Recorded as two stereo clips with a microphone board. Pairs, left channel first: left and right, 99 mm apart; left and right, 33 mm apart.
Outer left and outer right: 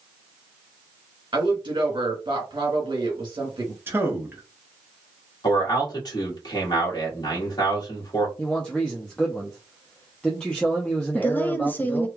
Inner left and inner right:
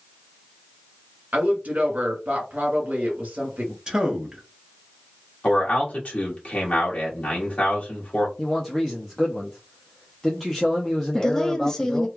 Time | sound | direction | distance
1.3 | a woman speaking | 55° right (ahead or behind) | 1.5 m
3.9 | a man speaking | 20° right (ahead or behind) | 0.9 m
5.4 | a man speaking | 45° left (ahead or behind) | 1.4 m
8.4 | a man speaking | 10° left (ahead or behind) | 0.6 m
11.1 | a woman speaking | 20° left (ahead or behind) | 0.5 m